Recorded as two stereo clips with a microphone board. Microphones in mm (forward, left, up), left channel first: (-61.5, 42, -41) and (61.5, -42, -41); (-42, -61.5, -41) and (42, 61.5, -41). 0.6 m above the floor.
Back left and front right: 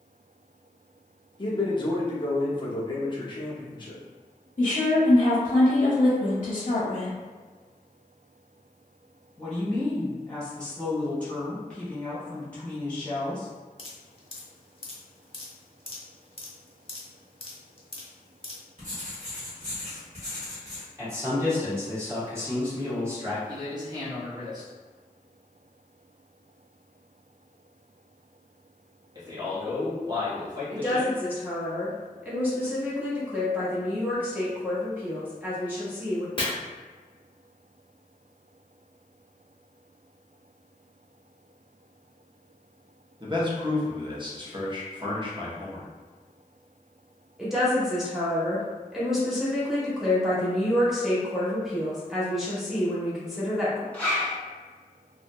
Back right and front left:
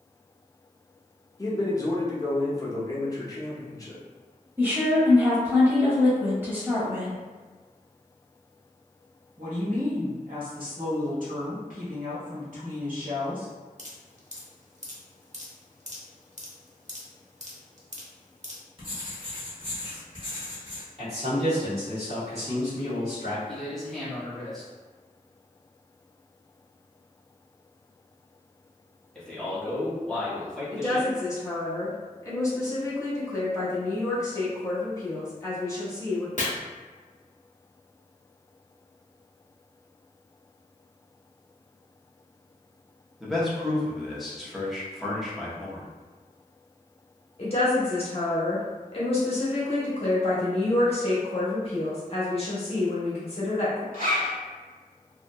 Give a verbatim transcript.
He had been exhorted to go in for the amateur championship. Be sure and have plenty of liquid to start with. What do you mean? Asked the slow little term, peeping out from between his shells. At some distance, they saw Kasim's mule strapped. He laid his hand on her wrist. If they all go, why will fight? It does exist, however, and was specifically declared by the New York State Court of Appeals, as we shall see with. The best proof of this is furnished by Homer. It does exist, however, and was specifically declared by the New York State Court of Appeals, as we shall see when we consider that.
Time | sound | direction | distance
1.4 | a man speaking | 175° right | 0.7 m
4.6 | a woman speaking | 130° left | 0.8 m
9.4 | a woman speaking | 65° left | 1.6 m
13.8 | dripping | 95° left | 0.7 m
18.8 | writing | straight ahead | 1.2 m
21.0 | a man speaking | 30° left | 1.8 m
23.5 | a man speaking | 40° right | 0.8 m
29.1 | a man speaking | 45° right | 0.9 m
30.7 | a woman speaking | 95° right | 0.7 m
36.4 | chopping | 155° right | 0.7 m
43.2 | a man speaking | 35° right | 0.7 m
47.4 | a woman speaking | 120° right | 1.0 m
53.9 | a zipper | 65° left | 0.9 m